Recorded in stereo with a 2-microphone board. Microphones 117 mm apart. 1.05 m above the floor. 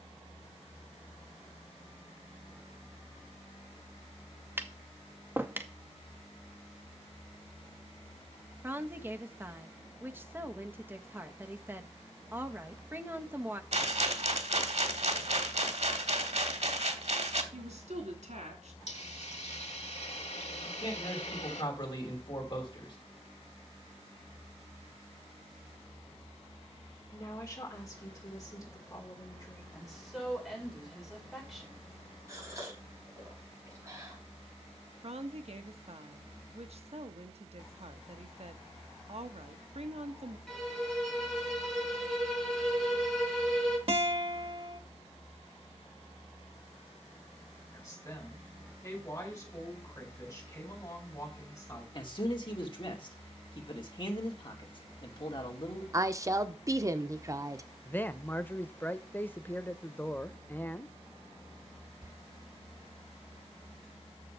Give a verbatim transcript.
Phronsie gave a sigh, which so went to Dick's heart that he said, "All right, bring on some more." He was still detached. You can't nurse people properly in four posters. Now I shall ask you to listen to the following dream. And so ended his affection. Phronsie gave a sigh, which so went to Dick's heart that he said, "All right, bring on some." Just then, a wise old crayfish came along walking silently. As soon as he was dressed, he put his hands in his pockets and pulled out a little... "I shall beat him," he cried. Then Marjorie's bright face appeared at the door, and...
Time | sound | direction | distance
4.6 | tapping | 20° right (ahead or behind) | 0.7 m
8.6 | a woman speaking | 20° right (ahead or behind) | 0.9 m
13.7 | a rattle | 70° right (ahead or behind) | 1.3 m
17.5 | a woman speaking | 75° right (ahead or behind) | 3 m
18.9 | a hiss | 70° left (ahead or behind) | 1.5 m
20.6 | a man speaking | 45° left (ahead or behind) | 3 m
27.1 | a woman speaking | 30° left (ahead or behind) | 3 m
29.7 | a woman speaking | centre (ahead or behind) | 5 m
32.3 | a gasp | 25° right (ahead or behind) | 5.5 m
35.0 | a woman speaking | 60° right (ahead or behind) | 0.9 m
40.5 | a violin | 5° left (ahead or behind) | 3.5 m
43.9 | a guitar | 55° right (ahead or behind) | 0.8 m
47.7 | a woman speaking | 25° left (ahead or behind) | 5 m
52.0 | a man speaking | 45° left (ahead or behind) | 2.5 m
55.9 | a woman speaking | 30° right (ahead or behind) | 0.7 m
57.9 | a man speaking | 15° left (ahead or behind) | 0.6 m
62.0 | a door slam | 45° right (ahead or behind) | 5 m